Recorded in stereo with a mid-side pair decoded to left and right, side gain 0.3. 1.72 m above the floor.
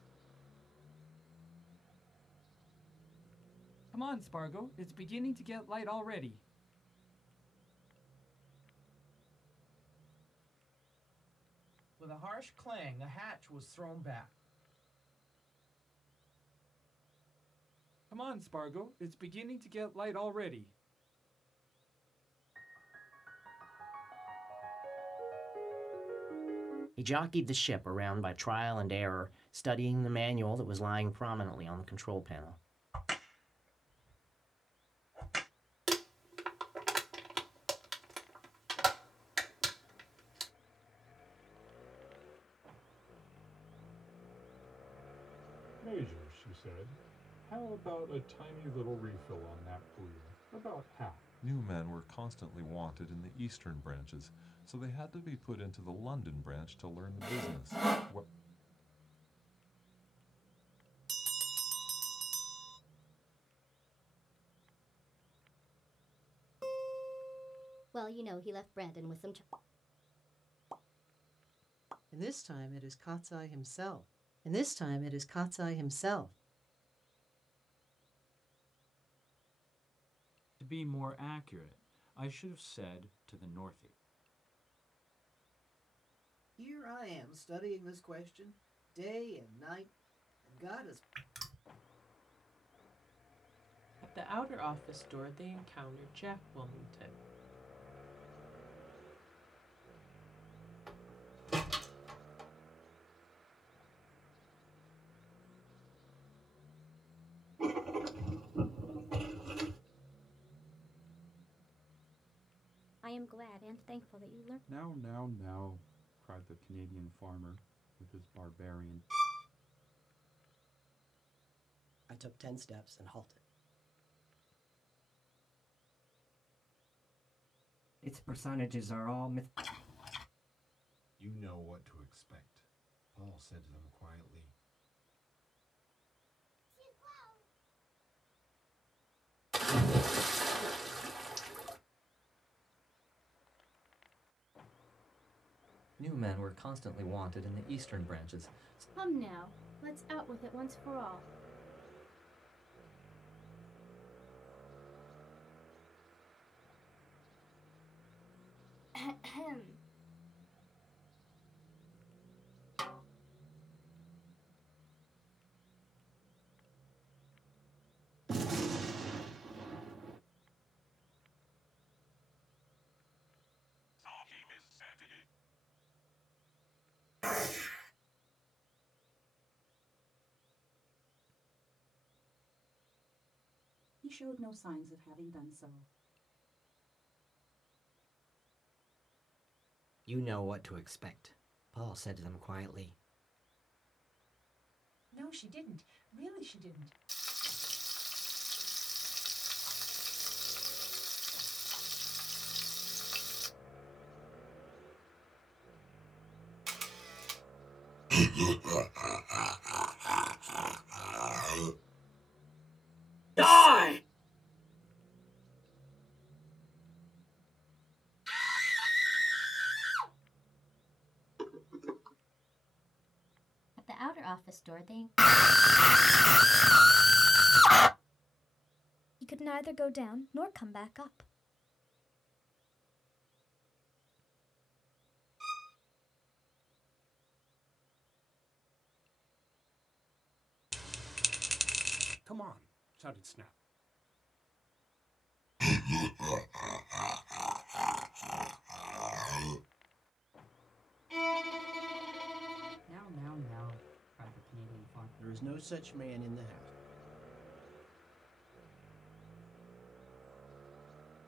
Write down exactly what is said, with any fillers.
Come on, Spargo. It's beginning to get light already. With a harsh clang, the hatch was thrown back. Come on, Spargo. It's beginning to get light already. He jockeyed the ship around by trial and error, studying the manual that was lying prominently on the control panel. Major, she said, how about a tiny little refill on that, please? About half. New men were constantly wanted in the eastern branches, so they had to be put into the London branch to learn the business. What? Well, you know, he left Brandon with some... Ch- and this time it is Katsai himself. And this time it is Katsai himself. To be more accurate, I should have said to the northeast. Here I am studying this question, day and night, and God has... At the outer office door, they encountered Jack Wilmington. I am glad and thankful that you learned. Now, now, now, cried the Canadian farmer with his barbarian. I took ten steps and halted. Its personages are all myth... You know what to expect, Paul said to them quietly. New men were constantly wanted in the eastern branches. Come now, let's out with it once for all. Ahem. He showed no signs of having done so. You know what to expect, Paul said to them quietly. No, she didn't. Really, she didn't. Die! At the outer office door, they... You could neither go down nor come back up. Come on, shouted Snap. Now, now, now, cried the Canadian farmer. There is no such man in the house.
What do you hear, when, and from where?
3.9 s a man speaking: 30° left, 0.6 m
12.0 s a woman speaking: 60° right, 1.8 m
18.1 s a man speaking: 45° right, 0.7 m
22.6 s a piano: 35° right, 0.7 m
27.0 s a man speaking: 30° right, 0.6 m
32.9 s a crack: 25° right, 1.5 m
35.9 s crumpling: 60° right, 1.4 m
45.8 s a man speaking: 50° right, 1.5 m
51.4 s a man speaking: 35° left, 0.6 m
57.2 s sawing: 15° right, 1.0 m
61.1 s a bell: 60° right, 0.6 m
66.6 s a guitar: 10° right, 0.9 m
67.9 s a woman speaking: 10° right, 0.5 m
69.5 s a pop: 25° right, 0.7 m
72.1 s a woman speaking: 30° right, 0.7 m
74.5 s a woman speaking: 30° right, 0.7 m
80.6 s a man speaking: 10° left, 0.8 m
86.6 s a man speaking: 40° right, 1.1 m
91.2 s dripping: 60° right, 1.8 m
94.0 s a woman speaking: 50° right, 1.2 m
100.9 s a door slam: 25° right, 1.4 m
107.6 s writing: 70° right, 1.1 m
113.0 s a woman speaking: straight ahead, 0.6 m
114.7 s a man speaking: 45° right, 0.6 m
119.1 s a violin: 30° right, 0.8 m
122.1 s a man speaking: 65° right, 0.7 m
128.0 s a man speaking: 5° right, 1.2 m
129.6 s chewing: 55° left, 0.5 m
131.2 s a man speaking: 50° right, 1.6 m
136.7 s a child speaking: 65° right, 1.9 m
139.5 s a splash: 45° right, 1.5 m
146.0 s a man speaking: 65° right, 0.9 m
149.0 s a woman speaking: 50° right, 1.2 m
158.9 s throat clearing: 5° right, 1.1 m
162.8 s a snare drum: 25° right, 1.3 m
168.3 s a gunshot: 65° right, 0.6 m
174.0 s whispering: 55° left, 0.5 m
177.2 s a gunshot: 30° right, 1.5 m
184.0 s a woman speaking: 65° right, 1.3 m
190.1 s a man speaking: 20° right, 0.7 m
195.1 s a woman speaking: 65° right, 1.8 m
197.1 s frying: 15° right, 1.1 m
206.7 s a camera shutter: 65° right, 0.8 m
208.1 s laughter: 50° right, 0.8 m
213.4 s a shout: straight ahead, 0.6 m
218.3 s a scream: 15° right, 0.8 m
221.4 s a rattle: 25° right, 0.8 m
223.8 s a woman speaking: 10° right, 1.2 m
225.2 s a scream: 20° left, 0.6 m
229.2 s a woman speaking: 30° left, 0.5 m
235.4 s a violin: 45° right, 0.6 m
240.7 s a bell: 10° right, 0.7 m
242.3 s a man speaking: 45° right, 0.7 m
245.6 s laughter: 5° right, 1.0 m
251.1 s a violin: 5° right, 1.2 m
252.9 s a man speaking: 55° right, 1.8 m
255.2 s a man speaking: 60° right, 0.9 m